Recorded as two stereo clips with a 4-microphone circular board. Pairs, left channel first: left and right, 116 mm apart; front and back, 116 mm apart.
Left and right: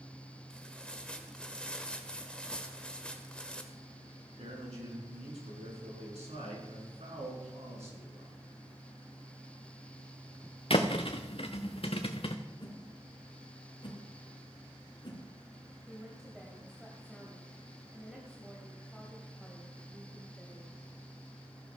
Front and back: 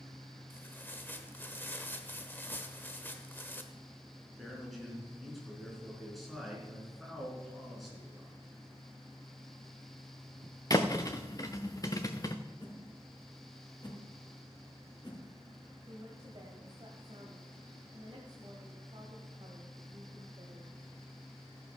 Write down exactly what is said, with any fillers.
Carolyn Kingsburger fell to the side and foul policy. We went to bed and slept soundly, and the next morning the child was tired and deeply faded.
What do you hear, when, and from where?
0.5 s tearing paper: 25° left, 1.1 m
4.4 s a man speaking: 90° right, 5 m
10.7 s a thud: 55° left, 1.3 m
12.6 s a whoosh: 50° left, 3 m
15.8 s a woman speaking: straight behind, 1.9 m